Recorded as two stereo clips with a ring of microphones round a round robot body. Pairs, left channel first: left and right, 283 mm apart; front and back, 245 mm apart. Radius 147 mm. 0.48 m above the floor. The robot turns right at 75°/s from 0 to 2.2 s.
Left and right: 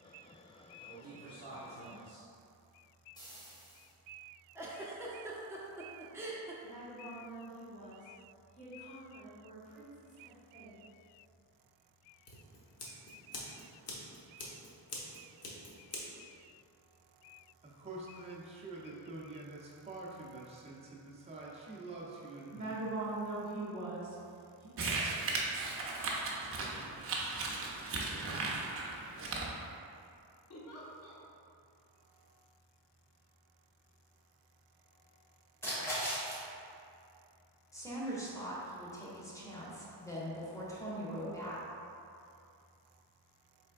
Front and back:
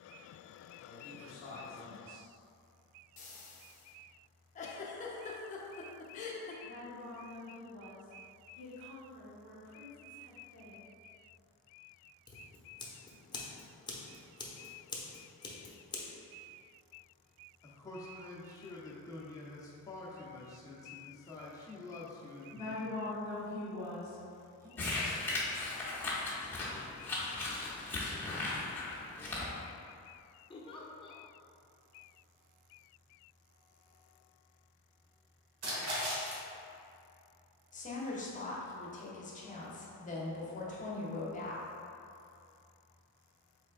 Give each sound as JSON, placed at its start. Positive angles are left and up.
{"t": 0.8, "sound": "a man speaking", "azimuth_deg": -10, "distance_m": 1.1}
{"t": 3.2, "sound": "frying", "azimuth_deg": 25, "distance_m": 1.1}
{"t": 4.5, "sound": "a giggle", "azimuth_deg": -15, "distance_m": 0.6}
{"t": 6.6, "sound": "a woman speaking", "azimuth_deg": 150, "distance_m": 1.4}
{"t": 12.3, "sound": "scissors", "azimuth_deg": 70, "distance_m": 0.9}
{"t": 17.6, "sound": "a man speaking", "azimuth_deg": -55, "distance_m": 0.7}
{"t": 22.5, "sound": "a woman speaking", "azimuth_deg": -115, "distance_m": 1.2}
{"t": 24.8, "sound": "crumpling", "azimuth_deg": -80, "distance_m": 0.7}
{"t": 30.5, "sound": "a giggle", "azimuth_deg": 65, "distance_m": 0.7}
{"t": 35.6, "sound": "a splash", "azimuth_deg": 170, "distance_m": 1.1}
{"t": 37.7, "sound": "a woman speaking", "azimuth_deg": 20, "distance_m": 0.9}